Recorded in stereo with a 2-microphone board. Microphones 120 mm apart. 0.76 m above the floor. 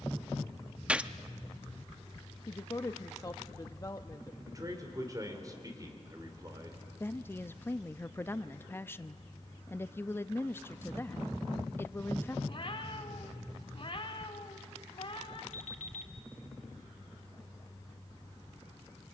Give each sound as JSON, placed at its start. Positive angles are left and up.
{"t": 0.9, "sound": "a gunshot", "side_deg": -10, "distance_m": 0.5}
{"t": 2.5, "sound": "a woman speaking", "side_deg": 25, "distance_m": 0.7}
{"t": 4.4, "sound": "a man speaking", "side_deg": -30, "distance_m": 3.0}
{"t": 7.0, "sound": "a woman speaking", "side_deg": 20, "distance_m": 0.6}
{"t": 12.5, "sound": "a cat meowing", "side_deg": 45, "distance_m": 1.7}
{"t": 15.5, "sound": "an alarm clock", "side_deg": 85, "distance_m": 1.8}